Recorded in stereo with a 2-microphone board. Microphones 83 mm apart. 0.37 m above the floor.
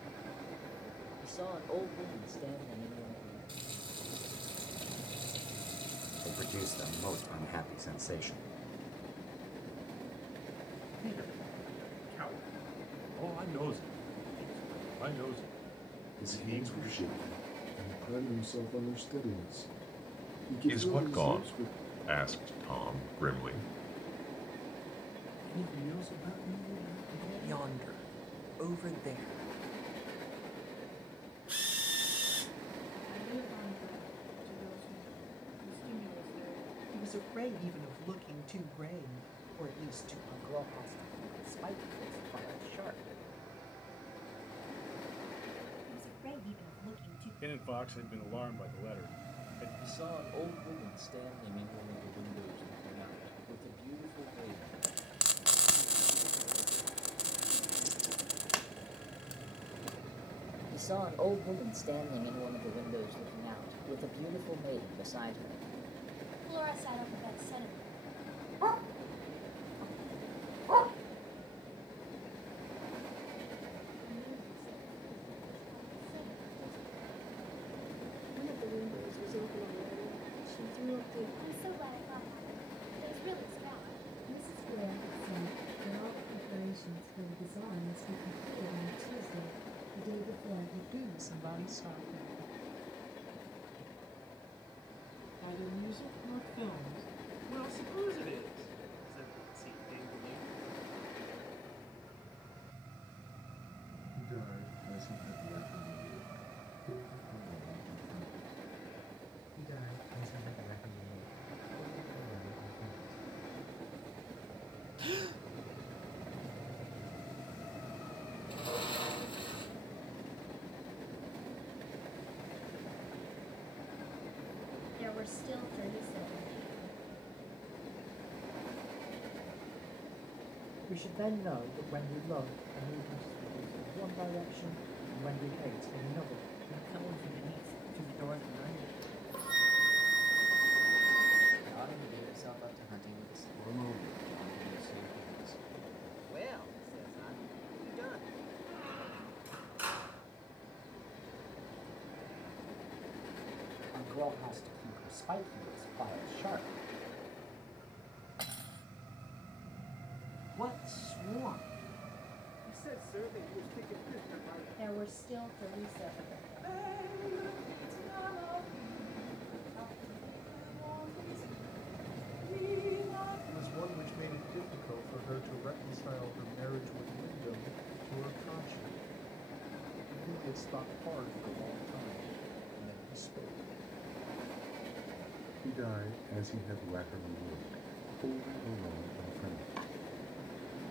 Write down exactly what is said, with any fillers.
He saw an old woman standing in the middle of the room. They produced a most unhappy sensation. Peter, coward. Oh, I knows it. I knows it. His hands were shaking, and he prided himself on their steadiness. Is what gone? Asked Tom grimly. Anything else about me? Yonder. Over there. He was afraid even of looking too grave, or at least to a girl possible, despite his fire sharp. He was afraid even of looking too. Ken and Fox had been alarmed by the letter. He saw an old woman standing in one of the windows looking out with a beautiful baby. He saw an old woman standing in one of the windows looking out with a beautiful maiden beside her. Laura sat up with that suddenly. I'm so glad I thought about it. It was really strong. Missus Blair had said that all preparations for the bazaar must be completed on Tuesday, the day before the booze. Somebody stopped me. Either music or films. Well, suppose it is, said Saint David. He died as he had left in the year. He died as he had left in the year. There were still thirty-seven. We should then know that when we love, a movement is produced in one direction, and when we hate in another. We're coming from the east to the north and right. The autumn gave itself up to hunting with the sun. For a moment, well, says I, we done. A girl has to keep her spitefulness fire sharp. What swarm? He said, sir, that he was taken prisoner by... There were still thirty-seven. It was one which made it difficult for her to reconcile her marriage with Wyndham to her conscience. He had stopped hard for a long time, and then he spoke. He died as he had latterly lived, holding alone on the premise.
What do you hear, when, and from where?
1.2 s a man speaking: 10° right (ahead or behind), 1.4 m; by 3.4 s 20° left (ahead or behind), 1.8 m
3.5 s a running tap: 65° right (ahead or behind), 2 m
6.2 s a man speaking: 30° left (ahead or behind), 1.5 m
11.0 s a man speaking: 20° right (ahead or behind), 4.5 m
13.2 s a man speaking: 20° right (ahead or behind), 2.5 m
16.2 s a man speaking: 25° left (ahead or behind), 5.5 m
20.7 s a man speaking: 15° left (ahead or behind), 1.2 m
25.5 s a man speaking: 30° left (ahead or behind), 4 m
27.2 s a woman speaking: 25° right (ahead or behind), 0.9 m
31.5 s a drill: 15° right (ahead or behind), 4 m
33.1 s a woman speaking: 20° left (ahead or behind), 4 m
36.9 s a woman speaking: 10° left (ahead or behind), 1.9 m
40.3 s a man speaking: 25° right (ahead or behind), 1.4 m
45.9 s a woman speaking: 15° left (ahead or behind), 6.5 m
47.4 s a man speaking: 15° left (ahead or behind), 1.1 m
49.8 s a man speaking: 55° right (ahead or behind), 1.5 m
54.8 s frying: 10° right (ahead or behind), 0.9 m
60.7 s a man speaking: 40° right (ahead or behind), 1.1 m
66.5 s a woman speaking: 60° right (ahead or behind), 1.8 m
68.6 s a dog barking: 60° right (ahead or behind), 1.2 m
74.0 s a woman speaking: 45° right (ahead or behind), 1.7 m
78.4 s a woman speaking: 30° right (ahead or behind), 1.4 m
81.4 s a woman speaking: 50° right (ahead or behind), 2.5 m
84.3 s a woman speaking: 50° right (ahead or behind), 4.5 m
90.9 s a woman speaking: 40° right (ahead or behind), 1.7 m
95.4 s a woman speaking: 55° left (ahead or behind), 3 m
97.5 s a woman speaking: centre (ahead or behind), 5 m
104.2 s a man speaking: 45° right (ahead or behind), 4.5 m
109.6 s a man speaking: 45° left (ahead or behind), 4 m
115.0 s a gasp: 75° right (ahead or behind), 0.6 m
118.5 s a sliding door: 65° left (ahead or behind), 2.5 m
125.0 s a woman speaking: 10° right (ahead or behind), 5.5 m
130.9 s a man speaking: 30° right (ahead or behind), 1.8 m
136.7 s a man speaking: 20° right (ahead or behind), 2 m
139.0 s a flute: 55° left (ahead or behind), 2 m
141.6 s a man speaking: 50° right (ahead or behind), 2 m
143.6 s a man speaking: 60° left (ahead or behind), 3 m
146.2 s a man speaking: 10° right (ahead or behind), 1.3 m
148.7 s a squeak: 20° right (ahead or behind), 2 m
153.9 s a man speaking: 55° right (ahead or behind), 1.8 m
158.4 s cutlery clinking: 55° right (ahead or behind), 1.2 m
160.6 s a man speaking: 10° left (ahead or behind), 3.5 m
162.7 s a man speaking: 20° left (ahead or behind), 6 m
164.8 s a woman speaking: 5° left (ahead or behind), 1.8 m
166.6 s dripping: 35° right (ahead or behind), 1.9 m
173.5 s a man speaking: 35° left (ahead or behind), 1.9 m
180.1 s a man speaking: 35° right (ahead or behind), 1.6 m
185.6 s a man speaking: 25° right (ahead or behind), 1.4 m
189.8 s chopping: 10° left (ahead or behind), 1.9 m